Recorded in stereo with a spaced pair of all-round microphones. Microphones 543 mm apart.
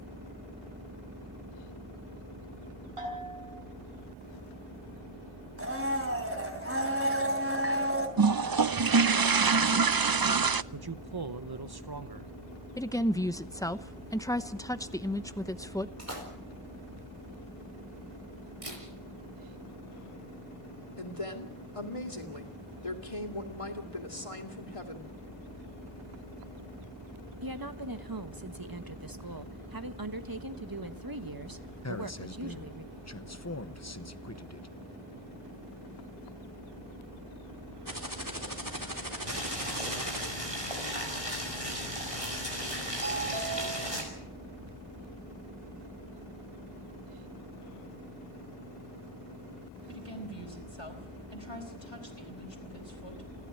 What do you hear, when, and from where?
3.0 s a bell: 70° right (ahead or behind), 7 m
5.6 s a blender: 25° right (ahead or behind), 3 m
8.2 s a toilet flushing: 45° right (ahead or behind), 0.5 m
10.7 s a man speaking: 45° right (ahead or behind), 0.8 m
12.8 s a woman speaking: 5° left (ahead or behind), 0.8 m
16.0 s a splash: 30° right (ahead or behind), 4.5 m
18.6 s a camera shutter: 80° right, 7 m
21.0 s a woman speaking: 80° left, 2.5 m
27.4 s a woman speaking: 40° right (ahead or behind), 1.3 m
31.8 s a man speaking: 30° left (ahead or behind), 0.9 m
37.9 s typing on a keyboard: 35° right (ahead or behind), 4 m
39.3 s boiling: 85° right, 7 m
43.0 s a doorbell: 20° left (ahead or behind), 4 m
49.9 s a woman speaking: 50° left (ahead or behind), 4.5 m